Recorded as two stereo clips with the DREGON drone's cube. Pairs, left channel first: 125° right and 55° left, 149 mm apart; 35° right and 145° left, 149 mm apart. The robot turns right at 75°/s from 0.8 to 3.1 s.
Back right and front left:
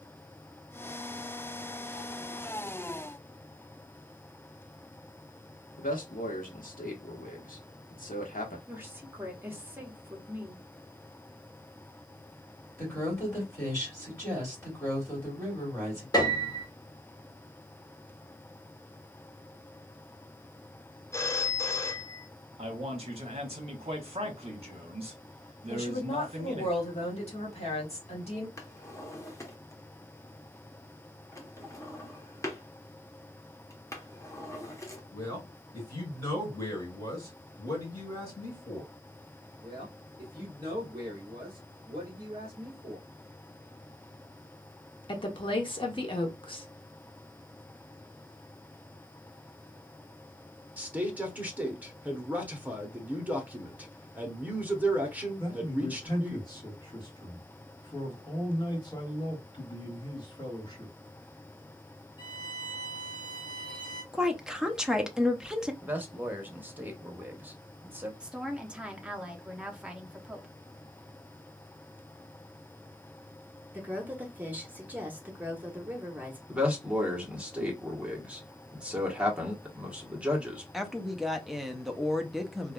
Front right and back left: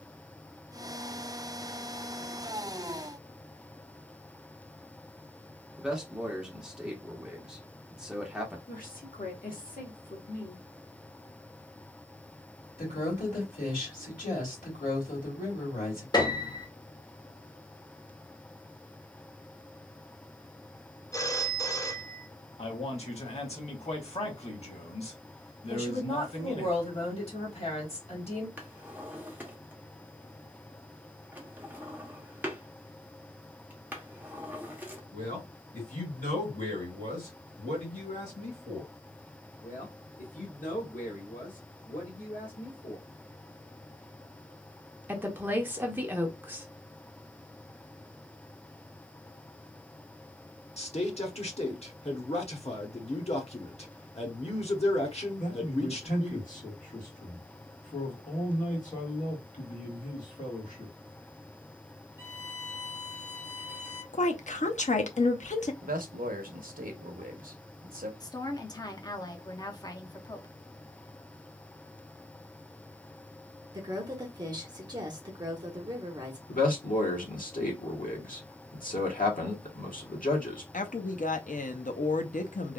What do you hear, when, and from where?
5.8 s a man speaking: 130° right, 1.1 m
8.7 s a woman speaking: 20° right, 1.1 m
12.8 s a woman speaking: 55° right, 1.9 m
16.1 s a piano: 80° right, 0.9 m
21.1 s a phone ringing: 75° right, 0.5 m
22.6 s a man speaking: 10° left, 1.2 m
25.7 s a woman speaking: 80° right, 1.4 m
28.6 s a drawer: 155° right, 0.8 m
35.1 s a man speaking: 55° right, 2 m
39.6 s a man speaking: 5° right, 0.9 m
45.1 s a woman speaking: 145° right, 0.7 m
50.8 s a man speaking: 20° right, 0.9 m
55.4 s a man speaking: 65° right, 1.6 m
62.2 s a violin: 150° right, 0.6 m
64.1 s a woman speaking: 30° right, 0.6 m
65.8 s a man speaking: 135° left, 0.7 m
68.2 s a woman speaking: 20° right, 0.5 m
73.7 s a woman speaking: 120° left, 0.6 m
76.5 s a man speaking: 25° right, 1.1 m
80.7 s a woman speaking: 35° right, 0.5 m